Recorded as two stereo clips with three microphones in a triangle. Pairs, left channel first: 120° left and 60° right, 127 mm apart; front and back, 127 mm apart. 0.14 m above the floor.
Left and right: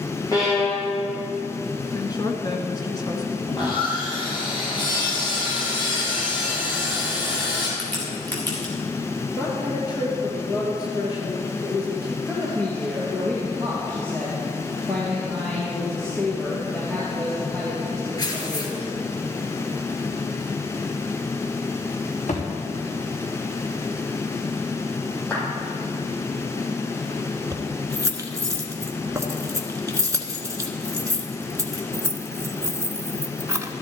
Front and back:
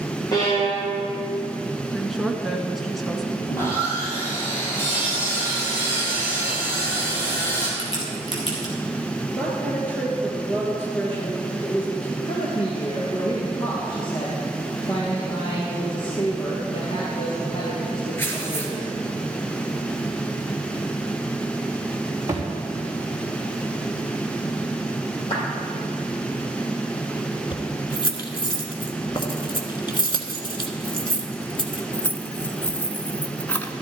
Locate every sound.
0.3 s a violin: 60° left, 4.5 m
1.9 s a woman speaking: 90° left, 1.3 m
3.5 s sawing: 70° left, 4 m
7.8 s a crack: 45° left, 2.5 m
9.4 s a woman speaking: 70° left, 2.5 m
12.2 s a woman speaking: 40° left, 2.5 m
18.2 s tearing paper: 70° left, 1.9 m
22.3 s a thud: 115° left, 3.5 m
25.3 s a clap: 40° left, 5.5 m
27.5 s keys jangling: 10° right, 1.1 m
31.9 s keys jangling: 50° right, 0.7 m